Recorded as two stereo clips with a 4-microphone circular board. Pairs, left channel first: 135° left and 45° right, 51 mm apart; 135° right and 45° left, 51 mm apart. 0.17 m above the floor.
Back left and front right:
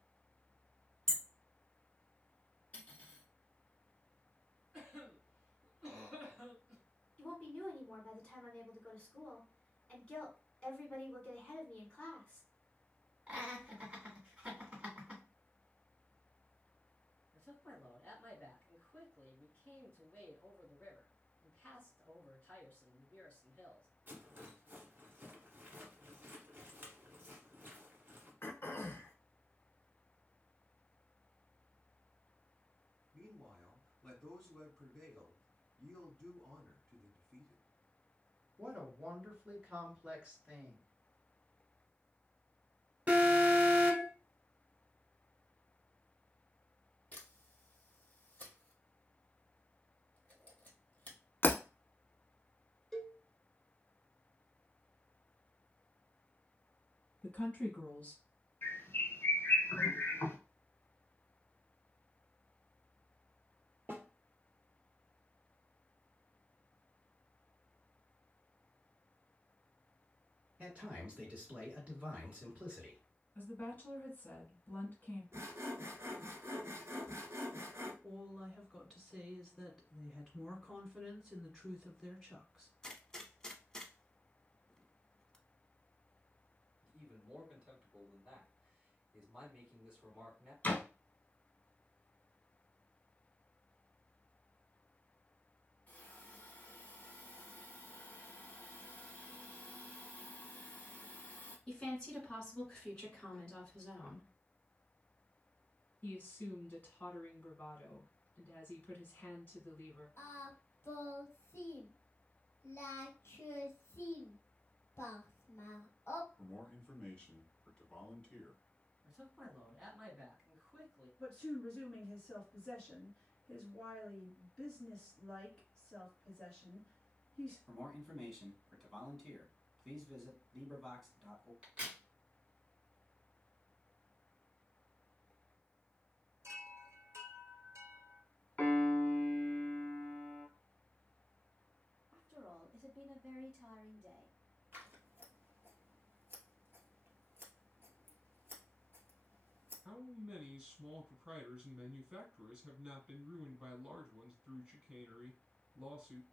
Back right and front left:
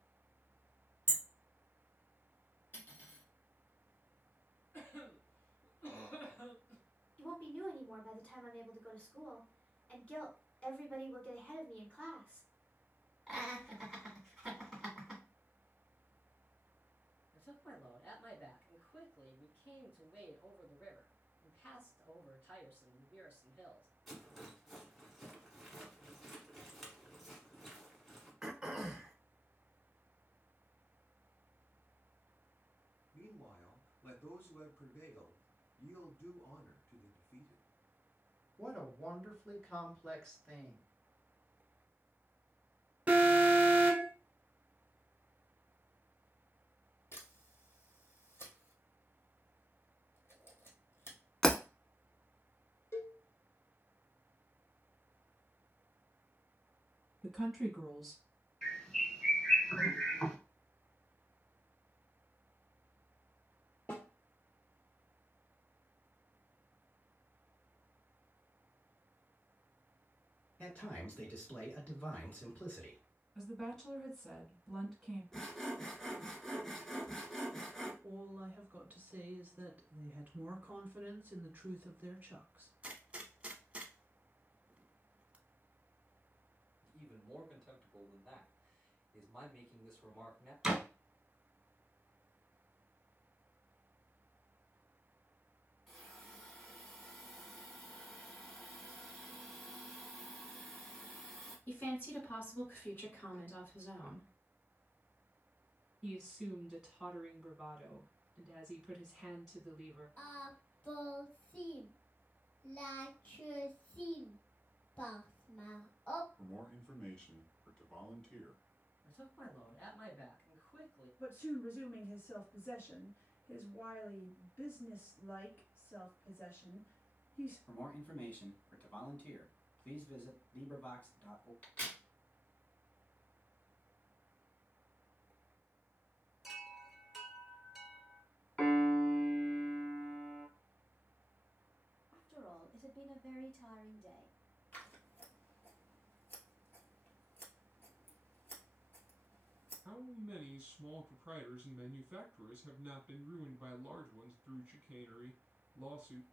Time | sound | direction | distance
1.1 | hammering | 155° right | 1.0 m
2.7 | cutlery clinking | 170° right | 1.4 m
4.7 | a cough | 125° right | 2.5 m
7.2 | a woman speaking | 175° right | 1.6 m
13.3 | laughter | 45° right | 1.8 m
17.3 | a man speaking | 165° right | 1.9 m
24.1 | a rattle | 50° right | 1.1 m
28.4 | throat clearing | 120° left | 0.6 m
33.1 | a man speaking | 160° right | 1.8 m
38.6 | a woman speaking | 75° right | 1.6 m
43.1 | an alarm | 5° right | 1.1 m
47.1 | a camera shutter | 165° right | 1.4 m
51.4 | breaking glass | 150° left | 0.5 m
52.9 | a cowbell | 140° right | 0.7 m
57.2 | a woman speaking | 130° left | 1.2 m
58.6 | a bird | 150° left | 0.8 m
63.9 | a snare drum | 95° right | 1.3 m
70.6 | a man speaking | 95° right | 2 m
73.3 | a woman speaking | 145° left | 1.3 m
75.3 | sawing | 55° right | 0.7 m
78.0 | a woman speaking | 50° left | 1.2 m
82.8 | a gunshot | 70° left | 0.6 m
86.8 | a man speaking | 60° right | 1.7 m
90.6 | a door slam | 120° left | 0.8 m
95.9 | a hiss | 150° left | 1.0 m
101.7 | a woman speaking | 155° right | 1.7 m
106.0 | a woman speaking | 145° left | 1.1 m
110.2 | singing | 170° left | 1.3 m
116.4 | a man speaking | 175° left | 1.0 m
119.0 | a man speaking | 120° right | 1.3 m
121.2 | a woman speaking | 155° right | 1.9 m
127.7 | a man speaking | 135° right | 1.3 m
131.6 | a crack | 95° right | 1.8 m
136.4 | a chime | 40° right | 0.8 m
138.6 | a piano | 165° left | 0.9 m
142.1 | a woman speaking | 55° right | 1.0 m
144.7 | scissors | 85° right | 1.1 m
149.8 | a man speaking | 5° left | 1.3 m